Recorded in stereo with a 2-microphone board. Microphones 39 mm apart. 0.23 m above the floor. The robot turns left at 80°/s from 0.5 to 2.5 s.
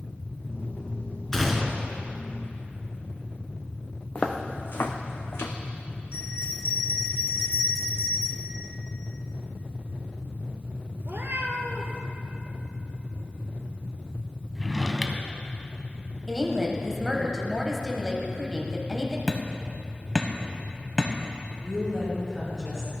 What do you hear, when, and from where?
1.3 s a gunshot: 10° left, 0.7 m; by 2.1 s 55° right, 0.7 m
4.2 s footsteps: 35° left (ahead or behind), 0.9 m; by 5.5 s 65° left (ahead or behind), 0.8 m
6.1 s a bell: 85° left, 2.5 m
11.0 s a cat meowing: 70° right (ahead or behind), 0.9 m
14.6 s a drawer: 5° right (ahead or behind), 0.6 m
16.3 s a woman speaking: 5° right (ahead or behind), 1.0 m
19.3 s hammering: 5° left (ahead or behind), 0.7 m
21.6 s a woman speaking: 5° left (ahead or behind), 3 m